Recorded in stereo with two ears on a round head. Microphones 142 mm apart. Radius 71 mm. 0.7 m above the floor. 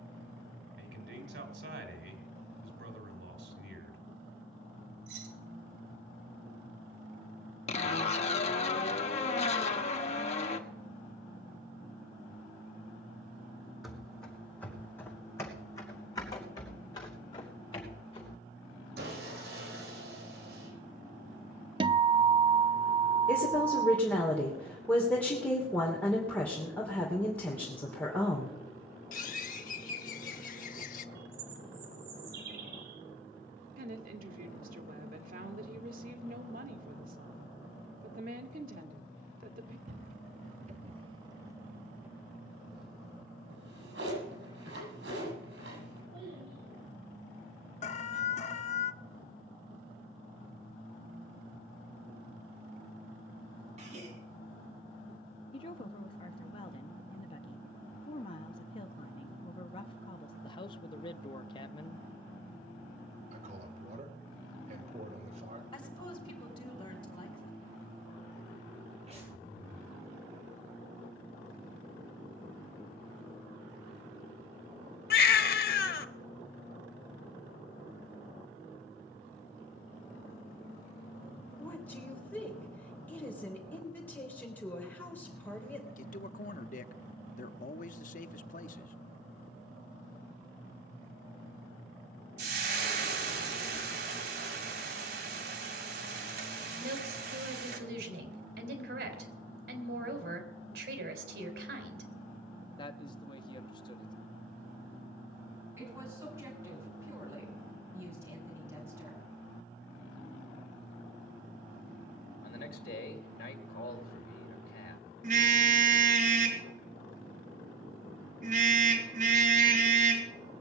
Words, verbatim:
Making dinks outside, eh? His brother-in-law sneered. Isabel's originality was that she gave one an impression of having intentions of her own. Pennant interviewed Mister Webb and found that he received no money for the song, but the man contended that the He drove over with Arthur Weldon in the buggy, four miles of hill climbing over rough cobblestone. The house with the red door, Captain. I call up water and pour it on the fire. I suppose people do learn to like them. What do you think? It is an invitation to a house party at... Get to a corner, Dick. They're always the safest places. Milk's pure disillusioning and incorrect, and moreover, traitorous to your kind. That is the way he understood it. It was subjective, purely, mused Anthony Dexter. On the next day, Knight called for me in a cab.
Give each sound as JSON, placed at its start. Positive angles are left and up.
{"t": 0.8, "sound": "a man speaking", "side_deg": -80, "distance_m": 2.5}
{"t": 5.1, "sound": "keys jangling", "side_deg": -80, "distance_m": 2.5}
{"t": 7.7, "sound": "a zipper", "side_deg": 40, "distance_m": 1.3}
{"t": 13.8, "sound": "running footsteps", "side_deg": 0, "distance_m": 2.0}
{"t": 19.0, "sound": "sawing", "side_deg": -70, "distance_m": 7.0}
{"t": 21.8, "sound": "a guitar", "side_deg": -30, "distance_m": 0.6}
{"t": 23.3, "sound": "a woman speaking", "side_deg": 10, "distance_m": 2.5}
{"t": 29.1, "sound": "a bird", "side_deg": 55, "distance_m": 1.1}
{"t": 31.1, "sound": "a bird", "side_deg": -70, "distance_m": 4.0}
{"t": 33.8, "sound": "a woman speaking", "side_deg": -60, "distance_m": 1.7}
{"t": 39.9, "sound": "footsteps", "side_deg": -50, "distance_m": 1.2}
{"t": 43.5, "sound": "a drawer", "side_deg": -80, "distance_m": 8.0}
{"t": 46.1, "sound": "a child speaking", "side_deg": -75, "distance_m": 8.0}
{"t": 47.8, "sound": "an alarm", "side_deg": 45, "distance_m": 0.6}
{"t": 53.8, "sound": "a gasp", "side_deg": -45, "distance_m": 6.5}
{"t": 55.5, "sound": "a woman speaking", "side_deg": 35, "distance_m": 0.5}
{"t": 60.4, "sound": "a man speaking", "side_deg": 30, "distance_m": 0.6}
{"t": 63.3, "sound": "a man speaking", "side_deg": -45, "distance_m": 2.5}
{"t": 65.7, "sound": "a woman speaking", "side_deg": 30, "distance_m": 3.5}
{"t": 69.1, "sound": "breathing", "side_deg": -40, "distance_m": 7.5}
{"t": 75.1, "sound": "a baby crying", "side_deg": 65, "distance_m": 0.9}
{"t": 81.6, "sound": "a woman speaking", "side_deg": 10, "distance_m": 3.5}
{"t": 86.0, "sound": "a man speaking", "side_deg": 55, "distance_m": 0.8}
{"t": 92.4, "sound": "frying", "side_deg": -70, "distance_m": 2.5}
{"t": 96.8, "sound": "a woman speaking", "side_deg": -75, "distance_m": 3.5}
{"t": 102.8, "sound": "a man speaking", "side_deg": 30, "distance_m": 0.9}
{"t": 105.8, "sound": "a woman speaking", "side_deg": -15, "distance_m": 6.5}
{"t": 112.4, "sound": "a man speaking", "side_deg": 55, "distance_m": 2.5}
{"t": 115.2, "sound": "a car horn", "side_deg": -55, "distance_m": 3.5}